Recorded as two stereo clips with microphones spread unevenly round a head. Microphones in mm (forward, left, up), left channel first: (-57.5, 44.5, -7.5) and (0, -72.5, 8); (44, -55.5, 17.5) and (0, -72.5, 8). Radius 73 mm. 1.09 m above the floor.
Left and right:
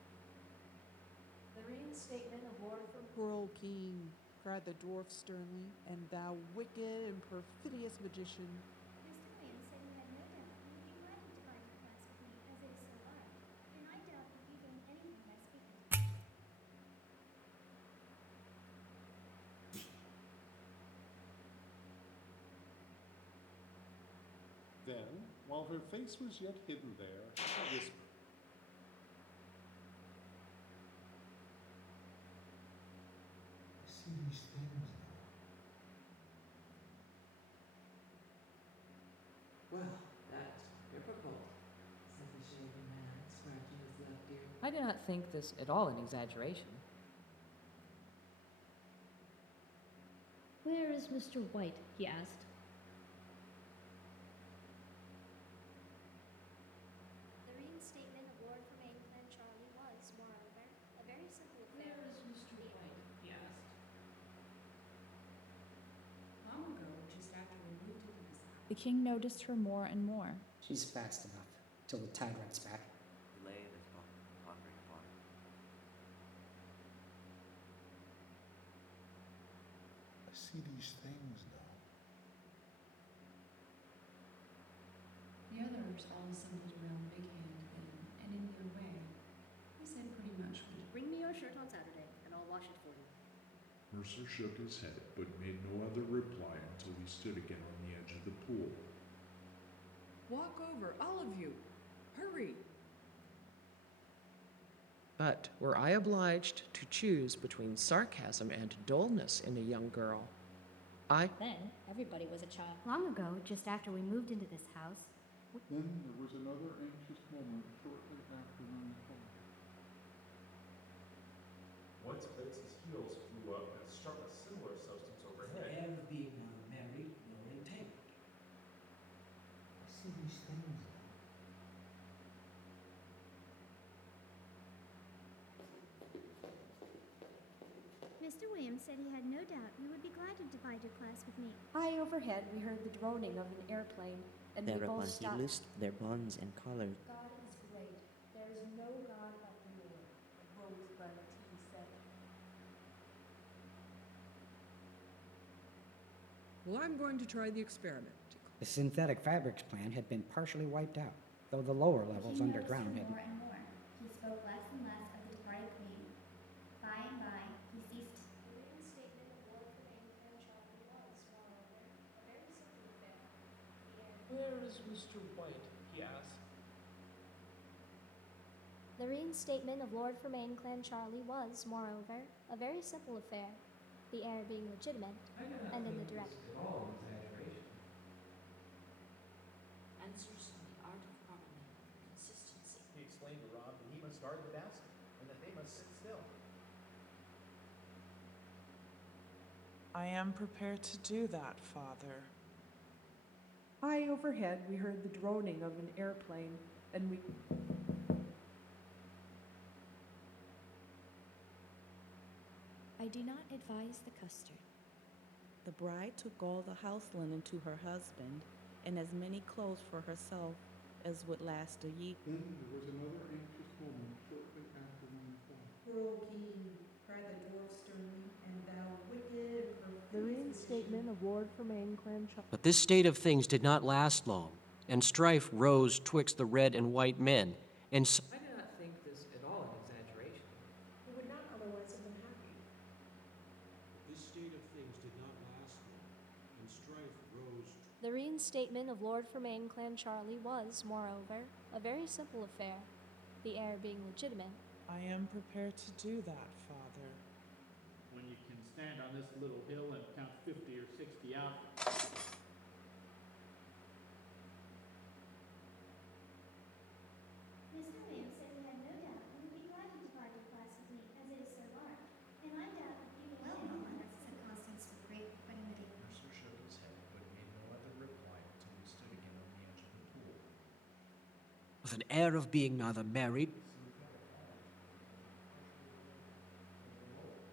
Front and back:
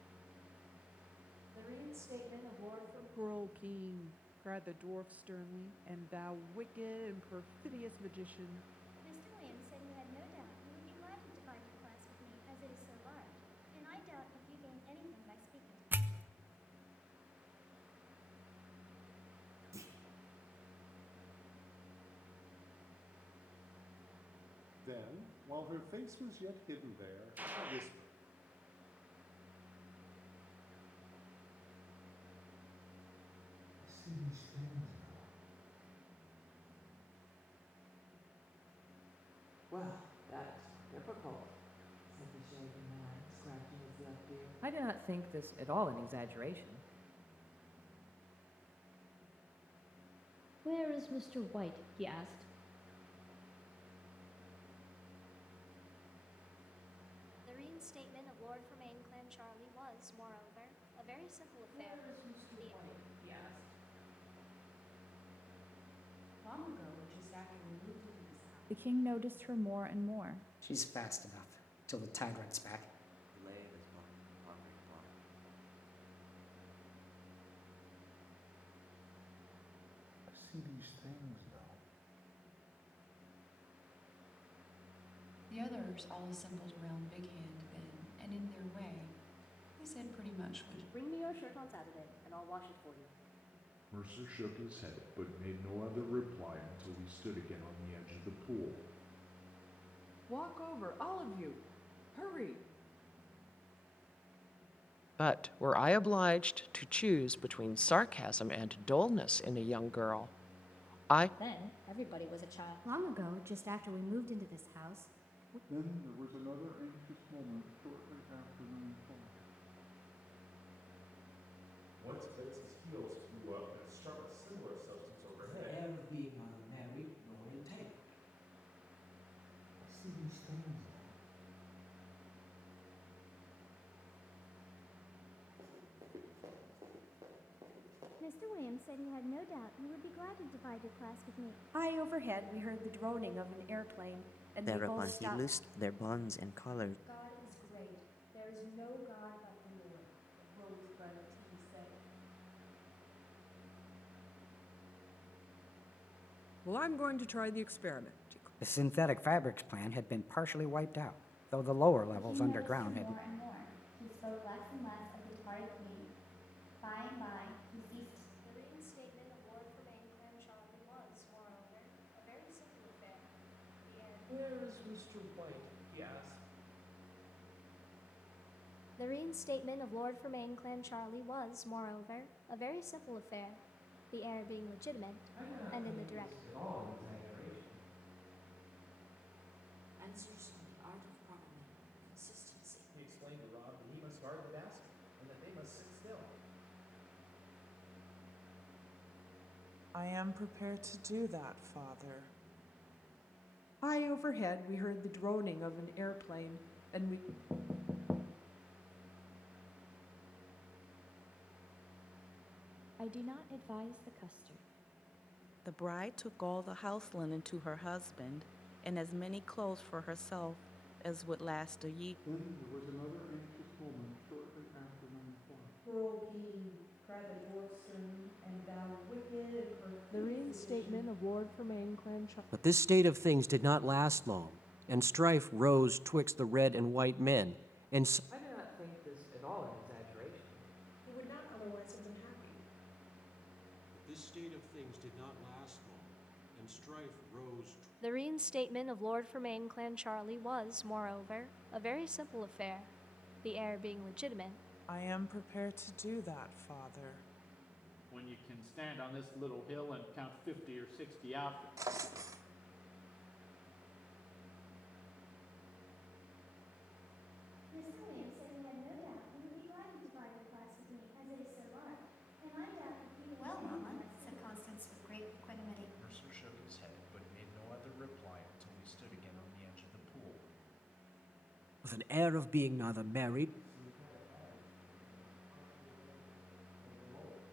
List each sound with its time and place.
1.5 s a woman speaking: 150° right, 7 m; by 3.1 s 160° right, 6.5 m
3.2 s a woman speaking: 155° left, 0.6 m
9.0 s a woman speaking: 85° right, 5 m
15.9 s a pop: 140° right, 1.2 m
19.7 s a clunk: 155° right, 6.5 m
24.8 s a man speaking: 165° left, 1.7 m
27.4 s a gunshot: 145° left, 1.0 m
33.8 s a man speaking: 155° left, 9.5 m
39.7 s a woman speaking: 105° left, 3.5 m
44.6 s a man speaking: 160° left, 1.5 m
50.6 s a woman speaking: 125° left, 1.1 m
57.5 s a woman speaking: 80° right, 3 m
61.7 s a woman speaking: 130° left, 8 m
66.4 s a woman speaking: 110° left, 6.5 m
68.7 s a woman speaking: 155° left, 0.8 m
70.6 s a man speaking: 5° left, 2.5 m
73.3 s a man speaking: 170° right, 3 m
80.3 s a man speaking: 140° left, 2 m
85.5 s a woman speaking: 60° right, 6.5 m
90.9 s a woman speaking: 95° left, 2.5 m
93.9 s a man speaking: 125° left, 2.5 m
100.3 s a woman speaking: 100° left, 1.9 m
105.2 s a woman speaking: 50° right, 0.7 m
111.4 s a woman speaking: 60° left, 1.5 m
112.8 s a woman speaking: 170° right, 1.4 m
115.7 s a man speaking: 155° left, 2.5 m
122.0 s a man speaking: straight behind, 7 m
125.4 s a man speaking: 70° left, 8 m
129.8 s a man speaking: 150° left, 3.5 m
135.6 s running footsteps: 170° left, 7 m; by 138.1 s 160° left, 8.5 m
138.2 s a woman speaking: 95° left, 0.8 m
141.7 s a woman speaking: 125° right, 2 m
144.7 s a man speaking: 5° right, 0.7 m
147.1 s a woman speaking: 50° left, 5.5 m
150.4 s a woman speaking: 175° right, 7 m
156.7 s a woman speaking: 25° right, 0.8 m
158.6 s a man speaking: 20° right, 0.9 m
162.1 s a woman speaking: 80° left, 6 m
168.4 s a woman speaking: 15° right, 7.5 m
174.3 s a woman speaking: 170° left, 4.5 m
179.0 s a woman speaking: 60° left, 0.9 m
185.3 s a man speaking: 135° left, 9 m
190.0 s a woman speaking: 140° right, 3.5 m
192.9 s a man speaking: 165° right, 4 m
199.9 s a woman speaking: 150° right, 1.3 m
203.8 s a woman speaking: 15° left, 1.6 m
207.3 s knocking: 120° left, 0.8 m
213.0 s a woman speaking: 135° left, 1.1 m
215.7 s a woman speaking: 65° right, 0.7 m
222.2 s a man speaking: 80° left, 3 m
225.8 s a woman speaking: 95° left, 5 m
230.1 s a woman speaking: 45° left, 0.6 m
232.5 s a man speaking: 160° right, 0.5 m
238.3 s a man speaking: 125° left, 4.5 m
241.1 s a woman speaking: 45° left, 5.5 m
243.9 s a man speaking: 80° right, 3 m
248.0 s a woman speaking: 110° right, 0.7 m
254.9 s a woman speaking: 15° right, 1.1 m
258.1 s a man speaking: 50° right, 2.5 m
261.8 s a drawer: 160° right, 1.2 m
267.7 s a woman speaking: 150° left, 7.5 m
273.4 s a woman speaking: 30° right, 8 m
276.0 s a man speaking: 40° right, 5.5 m
281.8 s a man speaking: 160° right, 0.7 m
283.6 s a man speaking: 135° left, 8 m